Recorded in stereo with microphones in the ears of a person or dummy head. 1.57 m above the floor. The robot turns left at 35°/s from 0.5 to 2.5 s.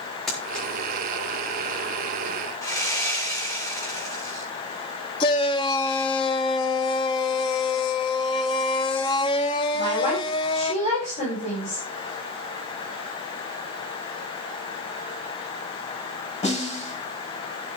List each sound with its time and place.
0.3 s crumpling: centre (ahead or behind), 4 m; by 0.7 s 5° left (ahead or behind), 4 m
2.6 s sawing: 20° left (ahead or behind), 4 m
5.2 s a shout: 30° left (ahead or behind), 1.9 m
9.7 s a woman speaking: 40° left (ahead or behind), 8 m
16.4 s a snare drum: 35° left (ahead or behind), 5.5 m